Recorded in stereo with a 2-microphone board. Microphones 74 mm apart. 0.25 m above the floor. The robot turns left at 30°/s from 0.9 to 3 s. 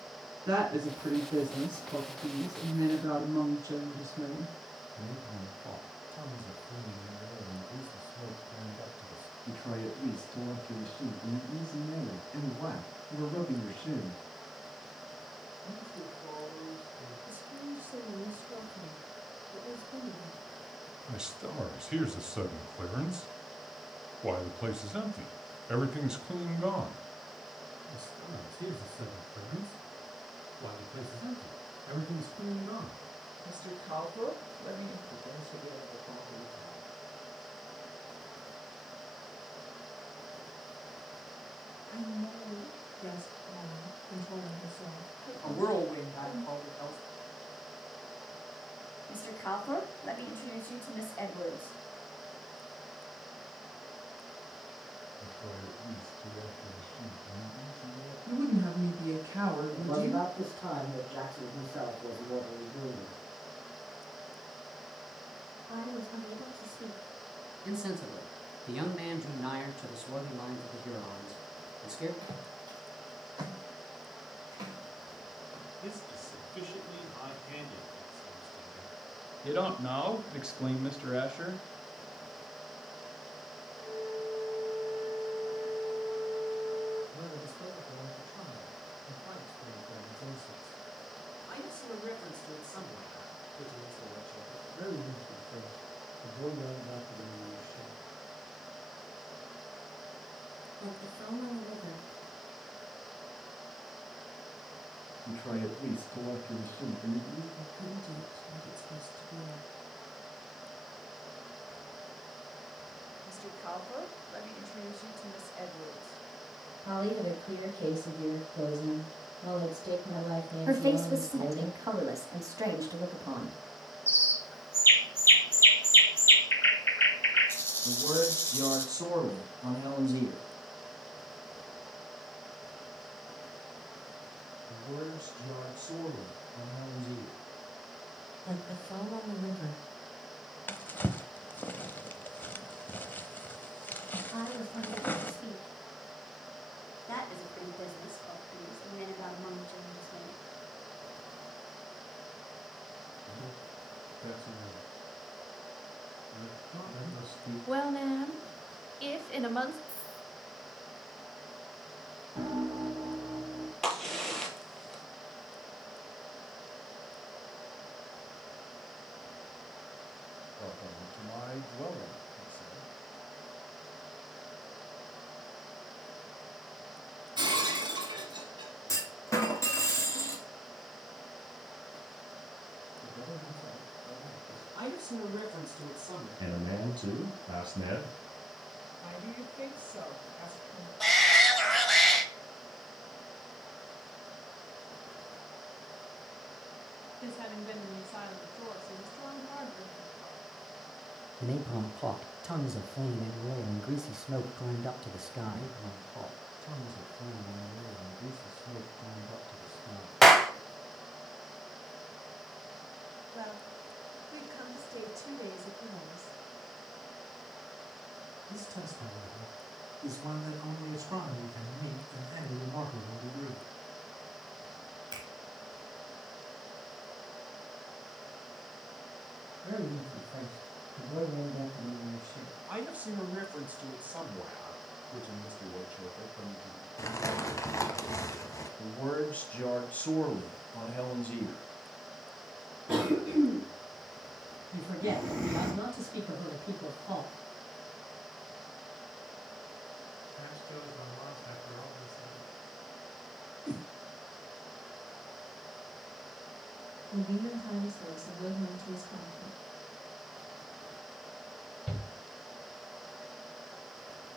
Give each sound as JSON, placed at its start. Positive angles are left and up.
{"t": 0.5, "sound": "a woman speaking", "azimuth_deg": -70, "distance_m": 2.5}
{"t": 5.0, "sound": "a man speaking", "side_deg": -20, "distance_m": 1.0}
{"t": 9.4, "sound": "a man speaking", "side_deg": 10, "distance_m": 2.0}
{"t": 15.6, "sound": "a man speaking", "side_deg": 20, "distance_m": 2.5}
{"t": 17.3, "sound": "a woman speaking", "side_deg": -25, "distance_m": 1.1}
{"t": 21.1, "sound": "a man speaking", "side_deg": -10, "distance_m": 0.9}
{"t": 27.9, "sound": "a man speaking", "side_deg": -60, "distance_m": 3.0}
{"t": 33.5, "sound": "a woman speaking", "side_deg": -70, "distance_m": 3.0}
{"t": 35.1, "sound": "a man speaking", "side_deg": -60, "distance_m": 4.0}
{"t": 41.9, "sound": "a woman speaking", "side_deg": 25, "distance_m": 1.1}
{"t": 45.4, "sound": "a woman speaking", "side_deg": 35, "distance_m": 1.7}
{"t": 49.1, "sound": "a woman speaking", "side_deg": 25, "distance_m": 1.9}
{"t": 55.2, "sound": "a man speaking", "side_deg": 10, "distance_m": 1.4}
{"t": 58.3, "sound": "a woman speaking", "side_deg": -30, "distance_m": 1.5}
{"t": 59.7, "sound": "a man speaking", "side_deg": -25, "distance_m": 3.5}
{"t": 65.7, "sound": "a woman speaking", "side_deg": -45, "distance_m": 3.5}
{"t": 67.7, "sound": "a man speaking", "side_deg": -10, "distance_m": 1.8}
{"t": 72.2, "sound": "footsteps", "side_deg": -65, "distance_m": 1.9}
{"t": 75.8, "sound": "a man speaking", "side_deg": 0, "distance_m": 2.0}
{"t": 79.4, "sound": "a man speaking", "side_deg": -10, "distance_m": 1.0}
{"t": 83.8, "sound": "a flute", "side_deg": -40, "distance_m": 1.5}
{"t": 87.1, "sound": "a man speaking", "side_deg": -45, "distance_m": 3.5}
{"t": 91.5, "sound": "a man speaking", "side_deg": 10, "distance_m": 2.5}
{"t": 94.8, "sound": "a man speaking", "side_deg": -45, "distance_m": 3.5}
{"t": 100.8, "sound": "a woman speaking", "side_deg": -65, "distance_m": 3.0}
{"t": 105.2, "sound": "a man speaking", "side_deg": 25, "distance_m": 1.8}
{"t": 107.6, "sound": "a woman speaking", "side_deg": -65, "distance_m": 3.0}
{"t": 113.2, "sound": "a woman speaking", "side_deg": 5, "distance_m": 1.1}
{"t": 116.8, "sound": "a woman speaking", "side_deg": -55, "distance_m": 4.5}
{"t": 120.7, "sound": "a woman speaking", "side_deg": -45, "distance_m": 1.6}
{"t": 124.1, "sound": "a bird", "side_deg": 30, "distance_m": 1.1}
{"t": 127.8, "sound": "a man speaking", "side_deg": -55, "distance_m": 1.9}
{"t": 134.7, "sound": "a man speaking", "side_deg": -50, "distance_m": 4.5}
{"t": 138.5, "sound": "a woman speaking", "side_deg": 20, "distance_m": 1.4}
{"t": 140.7, "sound": "a drawer", "side_deg": 25, "distance_m": 0.6}
{"t": 144.3, "sound": "a woman speaking", "side_deg": -25, "distance_m": 4.5}
{"t": 147.1, "sound": "a woman speaking", "side_deg": 25, "distance_m": 2.0}
{"t": 153.3, "sound": "a man speaking", "side_deg": -65, "distance_m": 3.5}
{"t": 157.7, "sound": "a woman speaking", "side_deg": 5, "distance_m": 1.0}
{"t": 159.9, "sound": "a dropped coin", "side_deg": -20, "distance_m": 2.5}
{"t": 162.3, "sound": "a piano", "side_deg": -55, "distance_m": 1.2}
{"t": 163.8, "sound": "a crack", "side_deg": 5, "distance_m": 1.2}
{"t": 170.6, "sound": "a man speaking", "side_deg": 20, "distance_m": 1.1}
{"t": 177.4, "sound": "breaking glass", "side_deg": -75, "distance_m": 1.8}
{"t": 178.9, "sound": "a clunk", "side_deg": 40, "distance_m": 1.8}
{"t": 183.0, "sound": "a man speaking", "side_deg": -20, "distance_m": 4.5}
{"t": 184.7, "sound": "a man speaking", "side_deg": -60, "distance_m": 3.5}
{"t": 186.4, "sound": "a man speaking", "side_deg": -70, "distance_m": 3.0}
{"t": 189.0, "sound": "a woman speaking", "side_deg": -20, "distance_m": 2.5}
{"t": 191.0, "sound": "a shout", "side_deg": 5, "distance_m": 1.1}
{"t": 197.2, "sound": "a woman speaking", "side_deg": 5, "distance_m": 2.0}
{"t": 201.4, "sound": "a man speaking", "side_deg": -5, "distance_m": 1.0}
{"t": 205.5, "sound": "a man speaking", "side_deg": -10, "distance_m": 1.5}
{"t": 210.2, "sound": "a clap", "side_deg": 5, "distance_m": 0.9}
{"t": 213.3, "sound": "a woman speaking", "side_deg": -45, "distance_m": 1.4}
{"t": 218.5, "sound": "a man speaking", "side_deg": -50, "distance_m": 1.8}
{"t": 225.1, "sound": "a finger snap", "side_deg": -65, "distance_m": 2.0}
{"t": 229.6, "sound": "a man speaking", "side_deg": -55, "distance_m": 4.5}
{"t": 232.7, "sound": "a man speaking", "side_deg": -20, "distance_m": 1.5}
{"t": 237.0, "sound": "crumpling", "side_deg": 45, "distance_m": 0.9}
{"t": 238.8, "sound": "a man speaking", "side_deg": 20, "distance_m": 1.3}
{"t": 242.9, "sound": "a cough", "side_deg": -25, "distance_m": 3.5}
{"t": 244.7, "sound": "a woman speaking", "side_deg": -40, "distance_m": 3.0}
{"t": 250.4, "sound": "a man speaking", "side_deg": 55, "distance_m": 3.0}
{"t": 253.7, "sound": "a whoosh", "side_deg": -10, "distance_m": 1.5}
{"t": 257.1, "sound": "a woman speaking", "side_deg": -50, "distance_m": 2.5}
{"t": 261.9, "sound": "a shout", "side_deg": 5, "distance_m": 1.1}